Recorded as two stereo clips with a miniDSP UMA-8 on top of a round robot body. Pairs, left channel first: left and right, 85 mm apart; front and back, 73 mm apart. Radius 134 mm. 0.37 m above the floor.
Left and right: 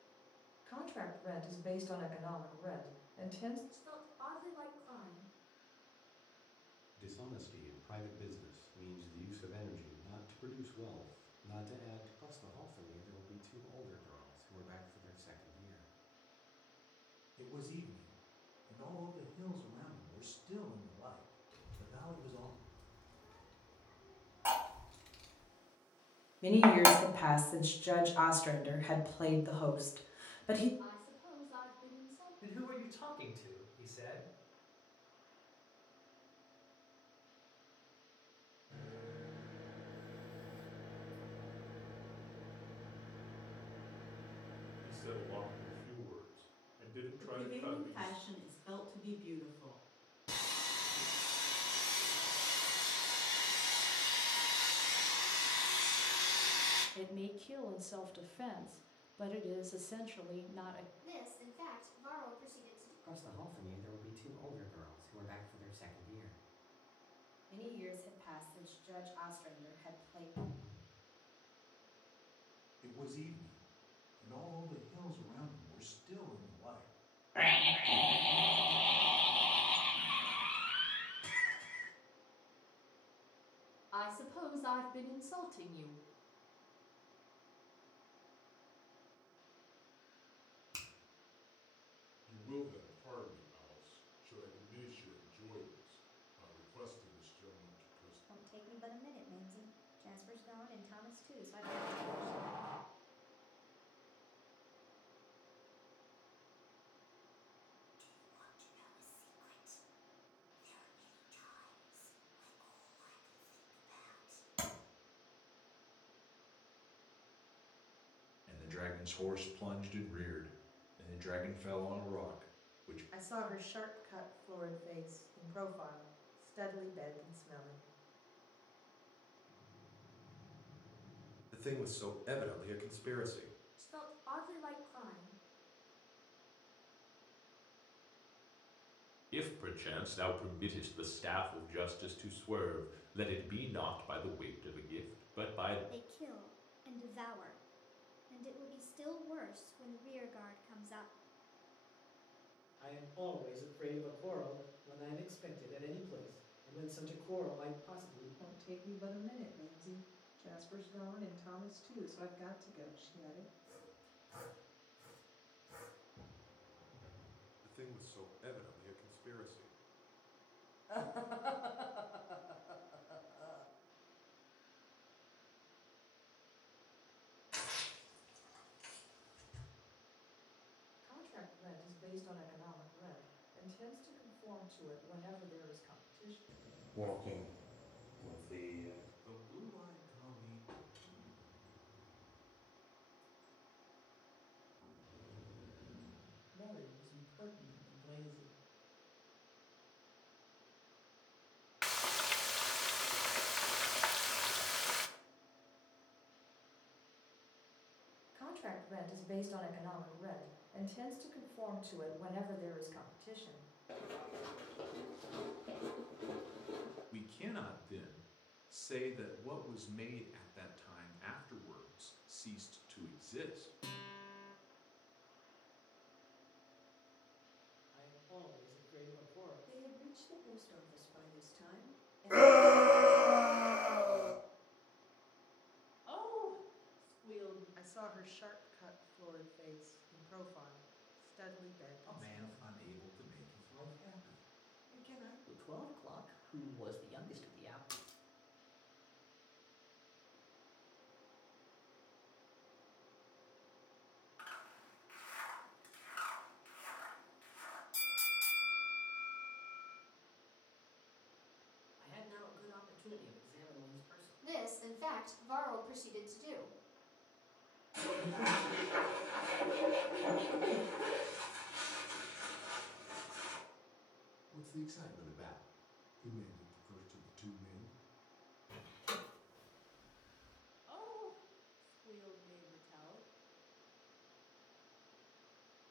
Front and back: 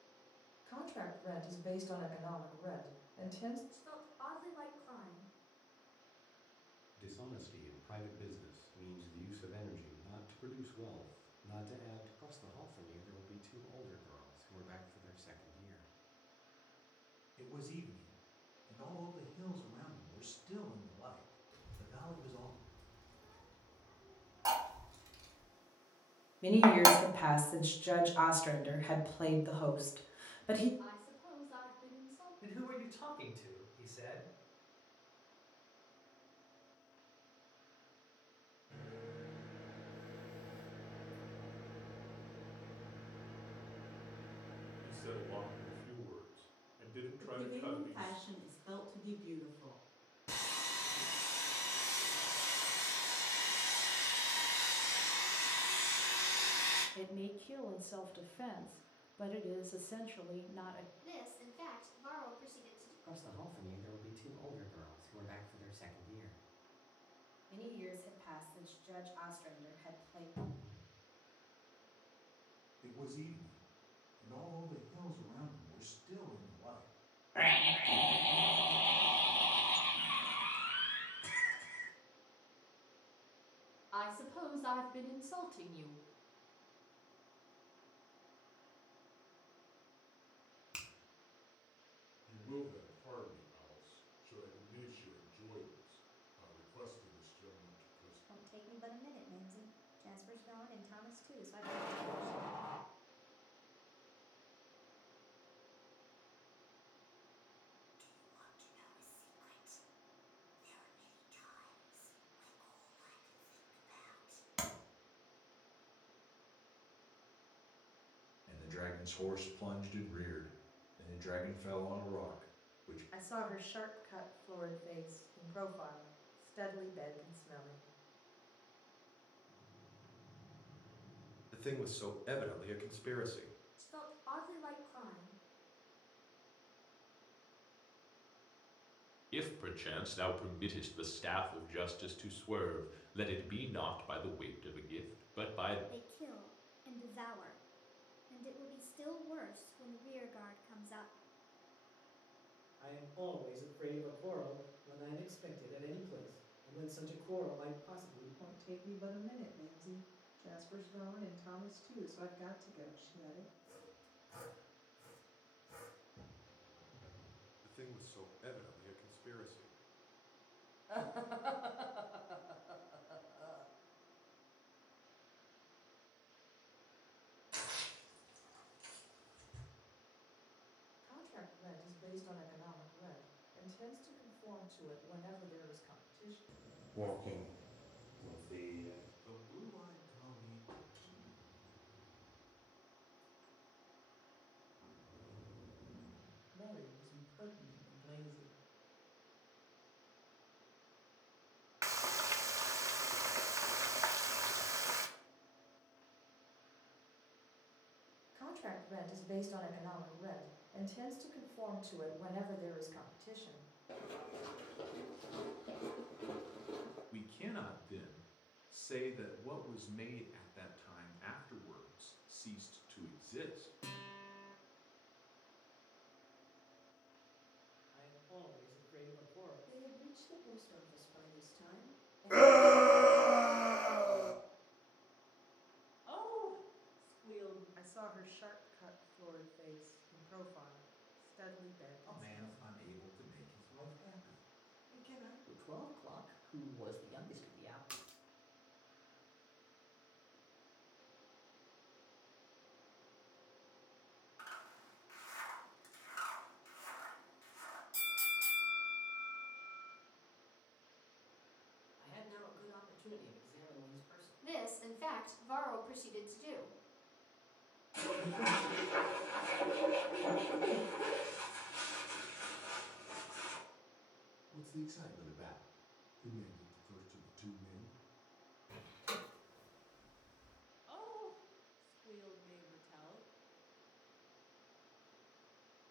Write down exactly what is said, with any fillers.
Contract rent is based on economic rent and tends... It's spelled oddly like Klein. Dishonesty in private business means the use of energy not to produce wealth, not to add... Across the hall from you there will be two older girls who are back for their second year. It was evening, and although the hills around them were still in the light, the valley was all... Many years had passed since Judge Ostrander had played the host, but he... I suppose I've been insulted. And who are you talking to? He said. He said a lot in a few words, and didn't try to cut me. Passion is felt to be beautiful. It may kill in self-defense, but it is essentially not a... This, in fact, Varro proceeded to... Across the hall from you, there will be two older girls who are back for their second year. Many years had passed since Judge Ostrander had played... It was evening, and all the hills around them were still in the light. I suppose I've been insulting you. Will then pardon me, Alice. Should I diminish your enjoyments by requesting this gentleman to prison? Won't take me but a minute, Mimsy. Jasper's gone and Thomas too, so I can't finish. Want to know a secret? There are many times when all I can think about. And the dragon's horse plunged and reared. And the dragon fell on a rock, which... I saw her sharp-cut, florid face in profile, steadily bent and smelling. The thing was so evidently a conspiracy. It felt oddly like crime. If perchance thou permittest the staff of justice to swerve, let it be not by the weight of a gift, but by... They kill and devour. And it will be still worse when the rear guard comes up. I am always afraid of a quarrel when I am expected at any place, and when such a quarrel might possibly... Won't take me but a minute, Lindsay. Jasper's gone and Thomas too, so I've got to go, she added. The thing was so evidently a conspiracy. Contract rent is based on economic rent and tends to conform to it whenever there is competition. Walking with the, uh, the blue line colony. Maury was impertinent and lazy. Contract rent is based on economic rent and tends to conform to it whenever there is competition. We cannot then say that what was made at that time afterwards ceased to exist. I am always afraid of a quarrel. They had reached the post office by this time. Oh! Squealed. I saw her sharp-cut, florid face in profile, steadily bent. A man unable to make his wife happy. Again, at twelve o'clock, who was the youngest of the hour? I had now a good opportunity of examining this person. This, in fact, Varro proceeded to do. What's the excitement about? Demanded the first of the two men. Oh! Squealed neighbor Tal.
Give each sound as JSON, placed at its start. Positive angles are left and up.
{"t": 0.7, "sound": "a woman speaking", "azimuth_deg": 15, "distance_m": 1.4}
{"t": 3.7, "sound": "a woman speaking", "azimuth_deg": -60, "distance_m": 2.5}
{"t": 7.0, "sound": "a man speaking", "azimuth_deg": 50, "distance_m": 1.2}
{"t": 12.2, "sound": "a man speaking", "azimuth_deg": -105, "distance_m": 1.0}
{"t": 17.4, "sound": "a man speaking", "azimuth_deg": -75, "distance_m": 2.5}
{"t": 21.5, "sound": "a child speaking", "azimuth_deg": 170, "distance_m": 1.5}
{"t": 24.4, "sound": "cutlery clinking", "azimuth_deg": -150, "distance_m": 0.7}
{"t": 26.4, "sound": "a woman speaking", "azimuth_deg": 45, "distance_m": 1.0}
{"t": 30.8, "sound": "a woman speaking", "azimuth_deg": -105, "distance_m": 2.5}
{"t": 32.4, "sound": "a man speaking", "azimuth_deg": 50, "distance_m": 1.3}
{"t": 38.7, "sound": "a microwave", "azimuth_deg": -100, "distance_m": 2.5}
{"t": 44.8, "sound": "a man speaking", "azimuth_deg": -130, "distance_m": 1.4}
{"t": 47.2, "sound": "a woman speaking", "azimuth_deg": 160, "distance_m": 2.0}
{"t": 50.3, "sound": "sawing", "azimuth_deg": 50, "distance_m": 0.9}
{"t": 57.0, "sound": "a woman speaking", "azimuth_deg": -15, "distance_m": 0.8}
{"t": 61.0, "sound": "a woman speaking", "azimuth_deg": -65, "distance_m": 1.6}
{"t": 63.0, "sound": "a man speaking", "azimuth_deg": -135, "distance_m": 1.4}
{"t": 67.5, "sound": "a woman speaking", "azimuth_deg": -135, "distance_m": 1.5}
{"t": 70.4, "sound": "a cupboard door", "azimuth_deg": 50, "distance_m": 1.1}
{"t": 72.8, "sound": "a man speaking", "azimuth_deg": 175, "distance_m": 1.6}
{"t": 77.3, "sound": "a scream", "azimuth_deg": 25, "distance_m": 1.0}
{"t": 83.9, "sound": "a woman speaking", "azimuth_deg": 65, "distance_m": 0.9}
{"t": 90.7, "sound": "a finger snap", "azimuth_deg": -105, "distance_m": 0.9}
{"t": 92.3, "sound": "a man speaking", "azimuth_deg": -10, "distance_m": 2.0}
{"t": 98.3, "sound": "a woman speaking", "azimuth_deg": -145, "distance_m": 0.9}
{"t": 101.6, "sound": "an explosion", "azimuth_deg": -55, "distance_m": 2.5}
{"t": 108.0, "sound": "whispering", "azimuth_deg": 65, "distance_m": 1.8}
{"t": 114.6, "sound": "tapping", "azimuth_deg": -95, "distance_m": 0.8}
{"t": 118.5, "sound": "a man speaking", "azimuth_deg": -10, "distance_m": 1.3}
{"t": 123.1, "sound": "a woman speaking", "azimuth_deg": -50, "distance_m": 1.1}
{"t": 129.5, "sound": "breathing", "azimuth_deg": 50, "distance_m": 1.1}
{"t": 131.5, "sound": "a man speaking", "azimuth_deg": -60, "distance_m": 1.1}
{"t": 133.8, "sound": "a woman speaking", "azimuth_deg": -20, "distance_m": 1.7}
{"t": 139.3, "sound": "a man speaking", "azimuth_deg": -75, "distance_m": 0.8}
{"t": 145.9, "sound": "a woman speaking", "azimuth_deg": -20, "distance_m": 0.8}
{"t": 152.8, "sound": "a man speaking", "azimuth_deg": 165, "distance_m": 1.6}
{"t": 158.4, "sound": "a woman speaking", "azimuth_deg": -165, "distance_m": 1.6}
{"t": 163.6, "sound": "sawing", "azimuth_deg": -30, "distance_m": 2.0}
{"t": 166.2, "sound": "footsteps", "azimuth_deg": -110, "distance_m": 1.2}
{"t": 167.6, "sound": "a man speaking", "azimuth_deg": -45, "distance_m": 0.9}
{"t": 170.9, "sound": "laughter", "azimuth_deg": 125, "distance_m": 1.1}
{"t": 177.5, "sound": "a splash", "azimuth_deg": 170, "distance_m": 1.0}
{"t": 181.0, "sound": "a woman speaking", "azimuth_deg": -20, "distance_m": 2.0}
{"t": 186.5, "sound": "footsteps", "azimuth_deg": -90, "distance_m": 0.9}
{"t": 189.2, "sound": "a man speaking", "azimuth_deg": -45, "distance_m": 2.0}
{"t": 190.7, "sound": "a drawer", "azimuth_deg": 165, "distance_m": 1.6}
{"t": 196.5, "sound": "a woman speaking", "azimuth_deg": 80, "distance_m": 1.8}
{"t": 201.8, "sound": "frying", "azimuth_deg": 175, "distance_m": 0.5}
{"t": 208.3, "sound": "a woman speaking", "azimuth_deg": -155, "distance_m": 1.4}
{"t": 213.9, "sound": "running footsteps", "azimuth_deg": 20, "distance_m": 1.2}
{"t": 217.1, "sound": "a man speaking", "azimuth_deg": -10, "distance_m": 1.0}
{"t": 223.8, "sound": "a guitar", "azimuth_deg": 50, "distance_m": 1.1}
{"t": 227.9, "sound": "a man speaking", "azimuth_deg": 65, "distance_m": 1.1}
{"t": 229.7, "sound": "a woman speaking", "azimuth_deg": -10, "distance_m": 1.5}
{"t": 232.3, "sound": "a shout", "azimuth_deg": -50, "distance_m": 1.4}
{"t": 236.1, "sound": "a woman speaking", "azimuth_deg": 30, "distance_m": 1.3}
{"t": 237.8, "sound": "a woman speaking", "azimuth_deg": 175, "distance_m": 0.9}
{"t": 242.1, "sound": "a man speaking", "azimuth_deg": 35, "distance_m": 1.2}
{"t": 245.5, "sound": "a man speaking", "azimuth_deg": 175, "distance_m": 0.9}
{"t": 247.9, "sound": "a splash", "azimuth_deg": 110, "distance_m": 0.8}
{"t": 254.4, "sound": "a zipper", "azimuth_deg": 25, "distance_m": 1.7}
{"t": 257.9, "sound": "a bell", "azimuth_deg": 135, "distance_m": 1.8}
{"t": 262.0, "sound": "a man speaking", "azimuth_deg": -25, "distance_m": 1.6}
{"t": 264.4, "sound": "a woman speaking", "azimuth_deg": -60, "distance_m": 1.3}
{"t": 267.9, "sound": "dishes clattering", "azimuth_deg": -45, "distance_m": 2.0}
{"t": 274.5, "sound": "a man speaking", "azimuth_deg": 170, "distance_m": 2.0}
{"t": 278.7, "sound": "a door slam", "azimuth_deg": 130, "distance_m": 1.6}
{"t": 280.9, "sound": "a woman speaking", "azimuth_deg": -95, "distance_m": 0.8}